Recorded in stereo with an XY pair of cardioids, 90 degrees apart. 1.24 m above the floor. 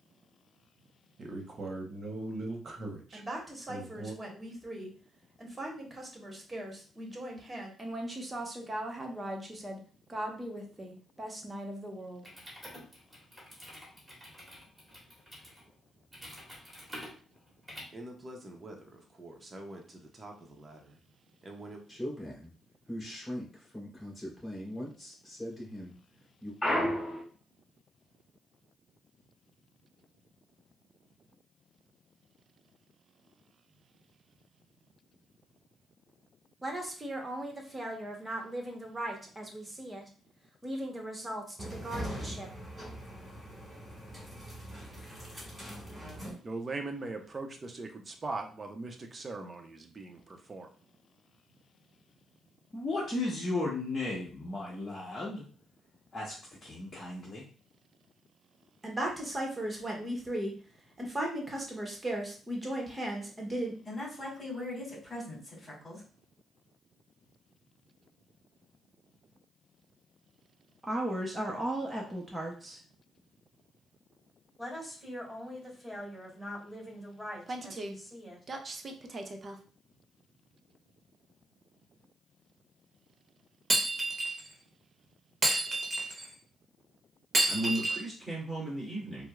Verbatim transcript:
It required no little courage. And back to Cypher's went we three, and finding customers scarce, we joined hand. And when she saw Sir Galahad ride, she said, God be with thee, best knight of the world. In the pleasant weather, of course, I went to the top of the ladder, and when it... Chopin, who shrank from concert playing, once said to him, you... Let us fear only the failure of not living the right as we see it, leaving the results to the guardianship. No layman may approach the sacred spot while the mystic ceremony is being performed. What is your name, my lad? Asked the king kindly. And back to Cypher's went we three, and finding customers scarce, we joined hands and did it. And that's likely where it is at present, said Freckles. Ours are all apple tarts. Let us fear only the failure of not living the right twenty-two. As we see it. Dutch sweet potato puff. And when the priest came home in the evening,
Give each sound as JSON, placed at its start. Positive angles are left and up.
{"t": 1.2, "sound": "a man speaking", "azimuth_deg": -50, "distance_m": 0.9}
{"t": 3.1, "sound": "a woman speaking", "azimuth_deg": -20, "distance_m": 1.2}
{"t": 7.8, "sound": "a woman speaking", "azimuth_deg": -25, "distance_m": 0.8}
{"t": 12.2, "sound": "typing on a keyboard", "azimuth_deg": -5, "distance_m": 1.5}
{"t": 17.9, "sound": "a man speaking", "azimuth_deg": -30, "distance_m": 0.7}
{"t": 21.9, "sound": "a man speaking", "azimuth_deg": 15, "distance_m": 2.5}
{"t": 26.6, "sound": "a clunk", "azimuth_deg": 10, "distance_m": 2.0}
{"t": 36.6, "sound": "a woman speaking", "azimuth_deg": -20, "distance_m": 1.0}
{"t": 41.6, "sound": "a cupboard door", "azimuth_deg": -10, "distance_m": 1.8}
{"t": 46.4, "sound": "a man speaking", "azimuth_deg": -35, "distance_m": 0.6}
{"t": 52.7, "sound": "a man speaking", "azimuth_deg": 25, "distance_m": 0.9}
{"t": 58.8, "sound": "a woman speaking", "azimuth_deg": -20, "distance_m": 0.9}
{"t": 63.9, "sound": "a woman speaking", "azimuth_deg": 25, "distance_m": 2.5}
{"t": 70.8, "sound": "a woman speaking", "azimuth_deg": -10, "distance_m": 0.6}
{"t": 74.6, "sound": "a woman speaking", "azimuth_deg": 0, "distance_m": 2.0}
{"t": 77.5, "sound": "a woman speaking", "azimuth_deg": -40, "distance_m": 0.7}
{"t": 83.7, "sound": "breaking glass", "azimuth_deg": -30, "distance_m": 0.9}
{"t": 87.5, "sound": "a man speaking", "azimuth_deg": -10, "distance_m": 2.5}